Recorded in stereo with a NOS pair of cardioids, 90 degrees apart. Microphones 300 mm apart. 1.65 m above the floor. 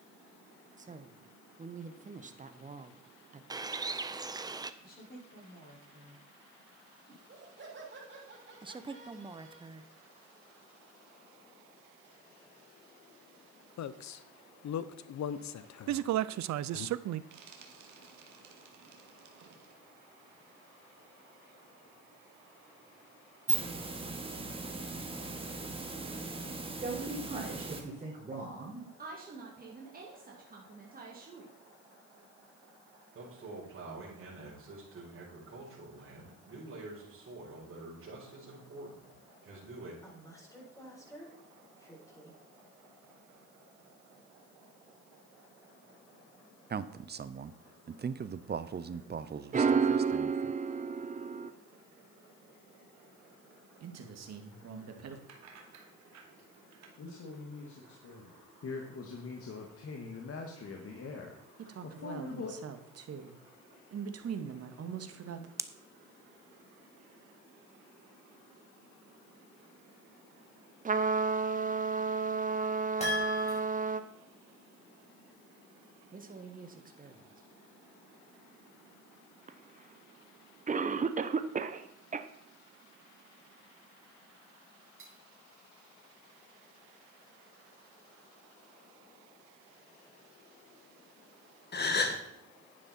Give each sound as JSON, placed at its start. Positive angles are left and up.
{"t": 0.8, "sound": "a woman speaking", "azimuth_deg": -25, "distance_m": 1.5}
{"t": 3.5, "sound": "a bird", "azimuth_deg": -15, "distance_m": 0.7}
{"t": 4.8, "sound": "a woman speaking", "azimuth_deg": 30, "distance_m": 5.5}
{"t": 7.1, "sound": "laughter", "azimuth_deg": -40, "distance_m": 6.0}
{"t": 8.6, "sound": "a woman speaking", "azimuth_deg": -15, "distance_m": 1.0}
{"t": 13.8, "sound": "a man speaking", "azimuth_deg": 65, "distance_m": 0.9}
{"t": 15.9, "sound": "a man speaking", "azimuth_deg": -65, "distance_m": 0.7}
{"t": 17.3, "sound": "frying", "azimuth_deg": -70, "distance_m": 2.5}
{"t": 23.5, "sound": "a hiss", "azimuth_deg": -20, "distance_m": 2.0}
{"t": 26.8, "sound": "a man speaking", "azimuth_deg": -25, "distance_m": 5.0}
{"t": 29.0, "sound": "a woman speaking", "azimuth_deg": -30, "distance_m": 3.0}
{"t": 33.1, "sound": "a man speaking", "azimuth_deg": -45, "distance_m": 5.5}
{"t": 40.0, "sound": "a woman speaking", "azimuth_deg": 10, "distance_m": 7.5}
{"t": 46.7, "sound": "a man speaking", "azimuth_deg": -35, "distance_m": 0.9}
{"t": 49.5, "sound": "a piano", "azimuth_deg": -25, "distance_m": 0.7}
{"t": 53.8, "sound": "a man speaking", "azimuth_deg": -60, "distance_m": 2.5}
{"t": 55.3, "sound": "keys jangling", "azimuth_deg": -65, "distance_m": 2.5}
{"t": 57.0, "sound": "a man speaking", "azimuth_deg": 70, "distance_m": 2.5}
{"t": 58.6, "sound": "a man speaking", "azimuth_deg": 50, "distance_m": 2.0}
{"t": 61.6, "sound": "a woman speaking", "azimuth_deg": -55, "distance_m": 1.8}
{"t": 65.6, "sound": "a pop", "azimuth_deg": -10, "distance_m": 0.8}
{"t": 70.8, "sound": "a trumpet", "azimuth_deg": -25, "distance_m": 1.0}
{"t": 73.0, "sound": "a chime", "azimuth_deg": 20, "distance_m": 5.5}
{"t": 76.1, "sound": "a man speaking", "azimuth_deg": -30, "distance_m": 2.0}
{"t": 79.5, "sound": "a cough", "azimuth_deg": -25, "distance_m": 0.9}
{"t": 85.0, "sound": "cutlery clinking", "azimuth_deg": -45, "distance_m": 5.0}
{"t": 91.7, "sound": "a gasp", "azimuth_deg": 35, "distance_m": 1.8}